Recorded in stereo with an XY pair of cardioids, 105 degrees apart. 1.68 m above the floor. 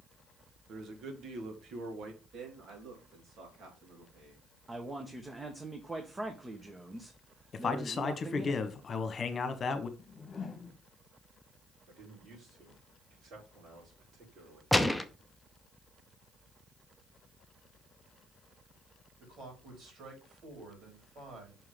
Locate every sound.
0.7 s a man speaking: 70° right, 1.8 m
2.3 s a man speaking: 65° right, 3.5 m
4.7 s a man speaking: 20° right, 1.1 m
7.5 s a man speaking: 40° left, 1.2 m
10.0 s a whoosh: 35° left, 1.3 m
11.9 s a man speaking: 70° right, 4.5 m
14.7 s a gunshot: 5° left, 0.8 m
19.2 s a man speaking: 60° right, 4 m